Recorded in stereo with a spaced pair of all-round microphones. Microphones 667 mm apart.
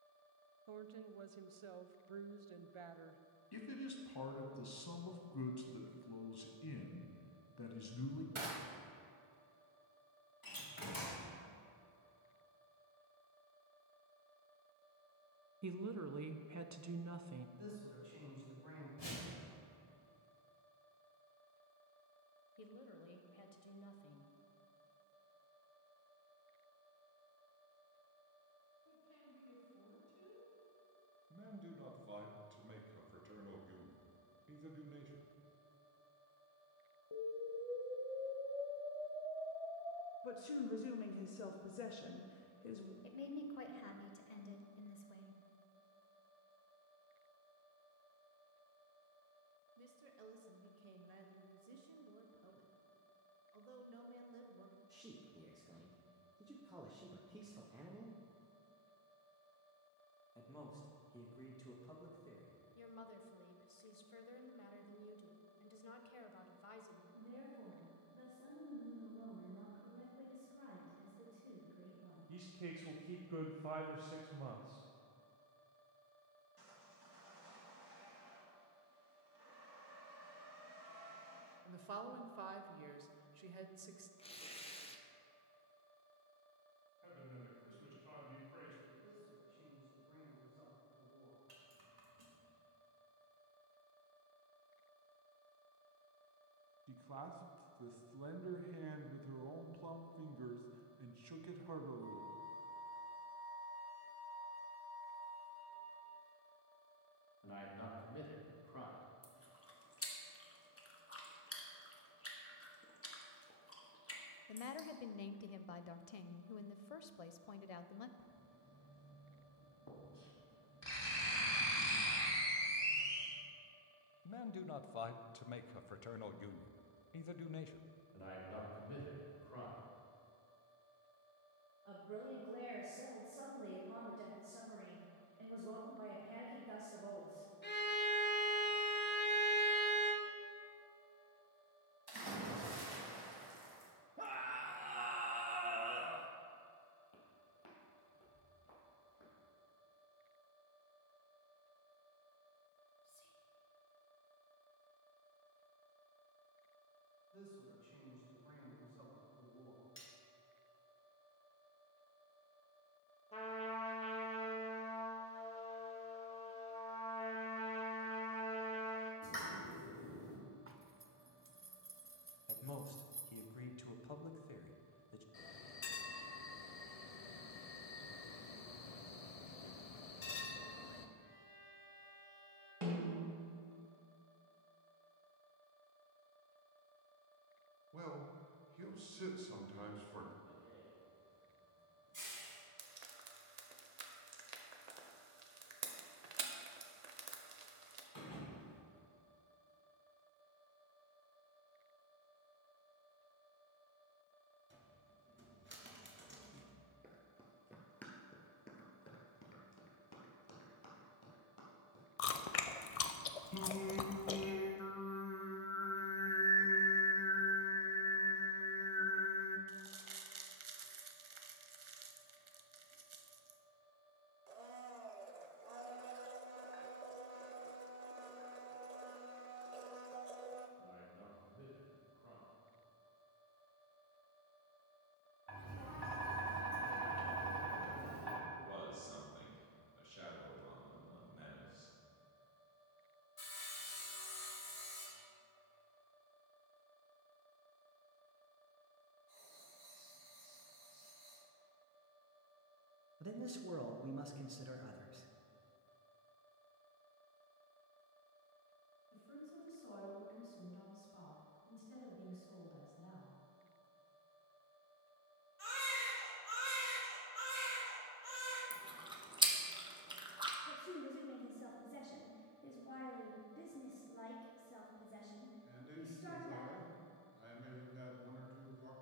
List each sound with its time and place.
0.7 s a woman speaking: 50° right (ahead or behind), 0.5 m
3.5 s a man speaking: 35° left (ahead or behind), 0.8 m
8.3 s crushing: 45° right (ahead or behind), 1.2 m
10.4 s a door slam: 30° left (ahead or behind), 1.4 m
15.6 s a woman speaking: 30° right (ahead or behind), 0.5 m
17.6 s a man speaking: 35° right (ahead or behind), 2.5 m
19.0 s a whoosh: 60° left (ahead or behind), 2 m
22.6 s a woman speaking: 55° left (ahead or behind), 0.9 m
28.9 s a woman speaking: 35° left (ahead or behind), 3 m
31.3 s a man speaking: 15° right (ahead or behind), 1.2 m
37.1 s an explosion: 50° left (ahead or behind), 0.9 m
40.2 s a woman speaking: 85° left, 0.7 m
43.0 s a woman speaking: 75° left (ahead or behind), 1.0 m
49.8 s a woman speaking: 65° right (ahead or behind), 0.8 m
54.9 s a man speaking: 5° right (ahead or behind), 0.8 m
60.4 s a man speaking: 5° left (ahead or behind), 1.6 m
62.8 s a woman speaking: 50° left (ahead or behind), 0.8 m
67.1 s a woman speaking: 80° right, 1.6 m
72.3 s a man speaking: 55° right (ahead or behind), 0.7 m
76.6 s sawing: 35° right (ahead or behind), 2 m
81.7 s a woman speaking: 75° right (ahead or behind), 0.9 m
84.2 s tearing paper: 10° left (ahead or behind), 0.5 m
87.0 s a man speaking: 40° right (ahead or behind), 3 m
89.0 s a man speaking: 75° right (ahead or behind), 2.5 m
91.5 s a rattle: 70° right (ahead or behind), 1.7 m
96.9 s a man speaking: 40° right (ahead or behind), 0.7 m
102.0 s a flute: 45° right (ahead or behind), 3.5 m
107.4 s a man speaking: 30° left (ahead or behind), 1.8 m
109.2 s chewing: 20° left (ahead or behind), 1.1 m
114.5 s a woman speaking: 65° left (ahead or behind), 0.6 m
118.2 s writing: 40° left (ahead or behind), 1.8 m
124.2 s a man speaking: 55° left (ahead or behind), 0.5 m
128.1 s a man speaking: 85° left, 2 m
131.8 s a woman speaking: 70° right (ahead or behind), 1.6 m
137.6 s a violin: 15° left (ahead or behind), 0.9 m
142.1 s a splash: 35° right (ahead or behind), 1.6 m
144.2 s a scream: 10° right (ahead or behind), 0.7 m
147.1 s footsteps: 45° left (ahead or behind), 2 m; by 149.3 s 50° left (ahead or behind), 3.5 m
153.0 s whispering: 75° left (ahead or behind), 1.6 m
157.3 s a man speaking: 85° left, 3.5 m
160.0 s cutlery clinking: 20° left (ahead or behind), 0.9 m
163.3 s a trumpet: 10° left (ahead or behind), 1.3 m
169.2 s a pop: 55° left (ahead or behind), 2.0 m
170.7 s a zipper: 20° right (ahead or behind), 0.5 m
172.5 s a man speaking: 45° left (ahead or behind), 0.8 m
175.3 s a bell: 60° left (ahead or behind), 0.7 m
181.2 s a violin: 65° right (ahead or behind), 3.5 m
182.8 s a snare drum: 45° right (ahead or behind), 2.5 m
187.9 s a man speaking: 75° right (ahead or behind), 1.2 m
190.4 s a rattle: 25° right (ahead or behind), 2 m
192.8 s frying: 70° right (ahead or behind), 1.0 m
198.1 s a thud: 45° left (ahead or behind), 2.5 m
204.7 s a cupboard door: 15° right (ahead or behind), 1.4 m
207.0 s running footsteps: 15° right (ahead or behind), 1.6 m; by 212.1 s 55° left (ahead or behind), 2.5 m
212.2 s chewing: 60° left (ahead or behind), 0.6 m
213.5 s singing: 30° left (ahead or behind), 0.6 m
219.7 s crumpling: 50° right (ahead or behind), 0.7 m
224.5 s a blender: 70° right (ahead or behind), 0.8 m
230.8 s a man speaking: 50° right (ahead or behind), 1.9 m
235.5 s tapping: 35° right (ahead or behind), 1.7 m
238.5 s a man speaking: 45° right (ahead or behind), 2.5 m
243.4 s sawing: 65° left (ahead or behind), 1.2 m
249.3 s writing: 75° right (ahead or behind), 2.5 m
253.2 s a man speaking: 25° right (ahead or behind), 0.8 m
259.1 s a woman speaking: 50° left (ahead or behind), 3.5 m
265.6 s a baby crying: 80° left, 4 m
268.7 s chewing: 5° right (ahead or behind), 0.9 m
270.7 s a woman speaking: 15° left (ahead or behind), 1.1 m
275.6 s a man speaking: 15° right (ahead or behind), 1.9 m